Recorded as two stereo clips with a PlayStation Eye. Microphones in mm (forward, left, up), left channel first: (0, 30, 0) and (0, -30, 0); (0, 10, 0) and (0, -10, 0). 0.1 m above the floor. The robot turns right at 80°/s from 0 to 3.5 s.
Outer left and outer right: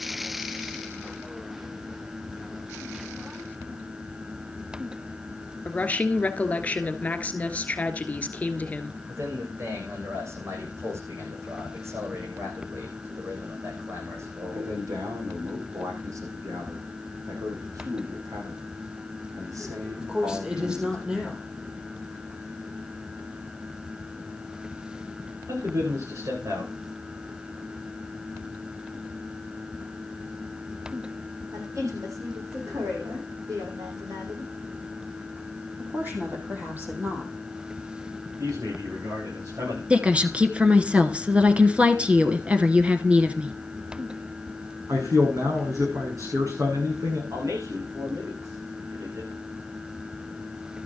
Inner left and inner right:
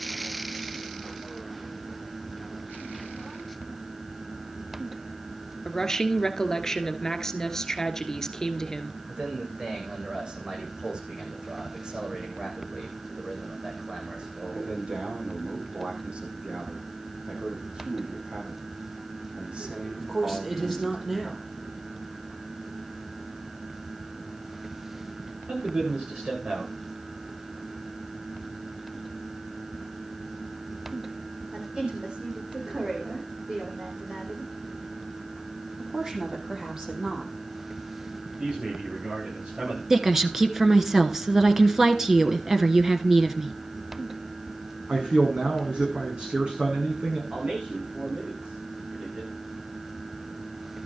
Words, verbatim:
A rushing recollection of Maxineff's tragedies came to him. But then the thing under us, a mighty pulse began to throb, accelerating rapidly to the rhythm of that clamorous roll. And then down the low blackness of the gallery, I heard the peculiar pattern. And the same of course, it is not now. Dr Goodwin was to step out. An intimacy with the courier, the young man demanded. A portion of it, perhaps, had not. These may be regarded as feminine. Dick I shall keep for myself, so that I can fly to you if ever you have need of me. I feel now as if I had scarce done anything. I'll make you four minutes.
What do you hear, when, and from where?
5.7 s a woman speaking: 25° left (ahead or behind), 1.3 m
9.1 s a man speaking: 55° right (ahead or behind), 6.5 m
14.5 s a man speaking: 75° right (ahead or behind), 5.5 m
20.0 s a man speaking: 15° right (ahead or behind), 3.5 m
25.5 s a man speaking: 65° right (ahead or behind), 9.5 m
31.5 s a woman speaking: 70° right (ahead or behind), 6 m
35.8 s a woman speaking: 35° right (ahead or behind), 4 m
38.4 s a man speaking: 80° right, 9.5 m
39.9 s a woman speaking: 20° right (ahead or behind), 1.1 m
44.9 s a man speaking: 70° right (ahead or behind), 7 m
47.3 s a man speaking: 75° right (ahead or behind), 7.5 m